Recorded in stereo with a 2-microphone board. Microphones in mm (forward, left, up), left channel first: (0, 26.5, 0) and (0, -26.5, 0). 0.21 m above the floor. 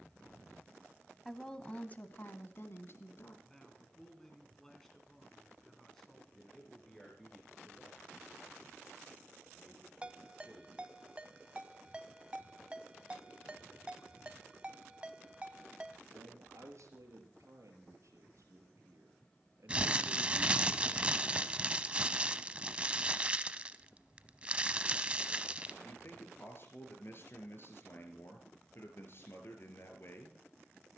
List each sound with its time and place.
1.2 s a woman speaking: 5° left (ahead or behind), 1.2 m; by 3.3 s 60° left (ahead or behind), 2.5 m
3.4 s a man speaking: 10° left (ahead or behind), 2.5 m
6.3 s a man speaking: 10° left (ahead or behind), 3 m
10.0 s a ringtone: 20° right (ahead or behind), 0.7 m
16.1 s a man speaking: 70° right (ahead or behind), 4.5 m
19.7 s crumpling: 20° right (ahead or behind), 0.7 m
25.8 s a man speaking: 45° left (ahead or behind), 3.5 m